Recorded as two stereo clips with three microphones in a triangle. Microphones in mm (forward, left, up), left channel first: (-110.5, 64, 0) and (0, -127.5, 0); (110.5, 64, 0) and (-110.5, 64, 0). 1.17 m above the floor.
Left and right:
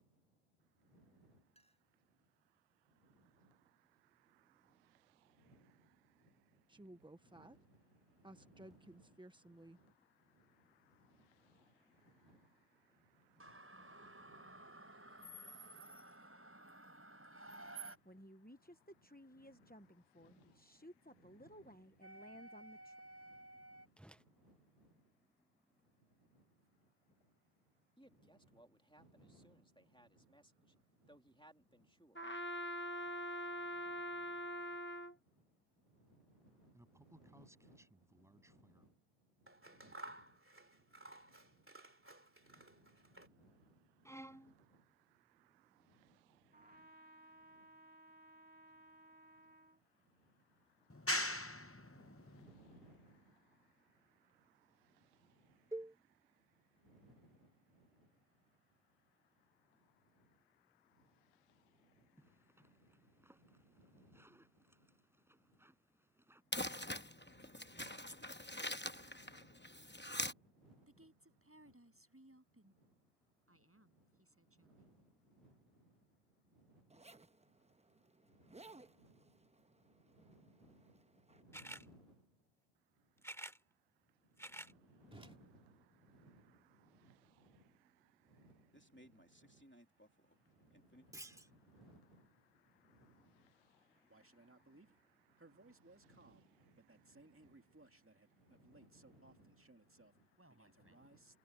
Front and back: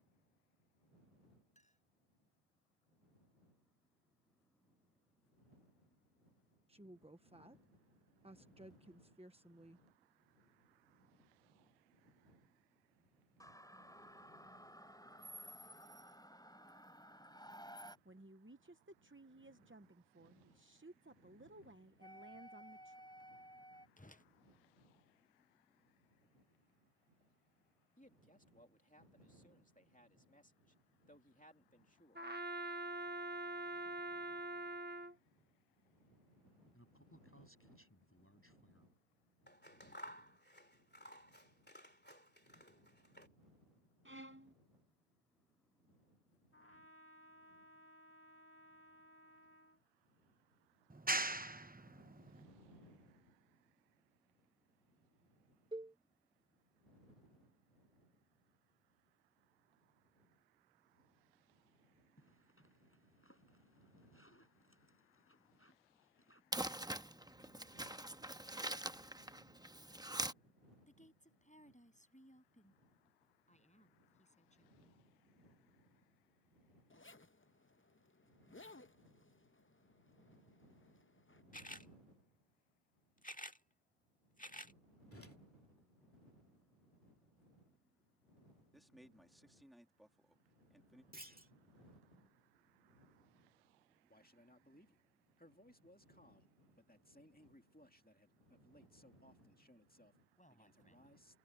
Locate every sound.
1.6 s a clink: 60° left
6.7 s a woman speaking: 125° right
13.4 s a siren: 75° right; by 17.9 s 70° right
18.1 s a woman speaking: 165° left
22.0 s a flute: 70° right
24.0 s a whoosh: 35° left
28.0 s a man speaking: 55° left
32.1 s a trumpet: 145° left
36.7 s a man speaking: 20° left
39.5 s scissors: 40° right
44.0 s a violin: 165° right
46.5 s a trumpet: 15° right
50.9 s a clap: 130° left
55.7 s a cowbell: 130° right
62.2 s a zipper: 20° left
66.5 s crumpling: 110° left
70.9 s a woman speaking: 55° right
73.5 s a woman speaking: 60° right
76.9 s a zipper: 5° right
81.5 s a camera shutter: 45° left
85.1 s a whoosh: 5° left
88.7 s a man speaking: 90° left
91.1 s a clunk: 135° right
94.1 s a man speaking: 45° right
100.4 s a man speaking: 55° right